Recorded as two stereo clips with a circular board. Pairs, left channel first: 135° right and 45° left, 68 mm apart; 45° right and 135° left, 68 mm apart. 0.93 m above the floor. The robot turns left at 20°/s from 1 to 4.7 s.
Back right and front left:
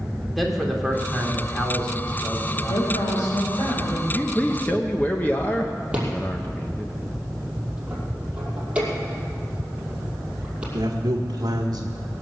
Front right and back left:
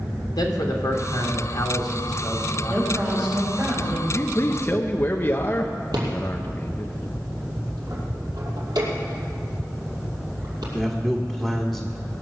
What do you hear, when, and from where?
0.4 s a man speaking: 45° right, 2.5 m; by 3.3 s 90° right, 2.5 m
2.7 s a woman speaking: 145° right, 4.5 m; by 4.0 s 170° right, 4.5 m
4.1 s a man speaking: 70° right, 0.9 m; by 6.9 s 85° right, 0.9 m
5.9 s a rattle: 120° left, 5.5 m
10.7 s a man speaking: 60° left, 1.5 m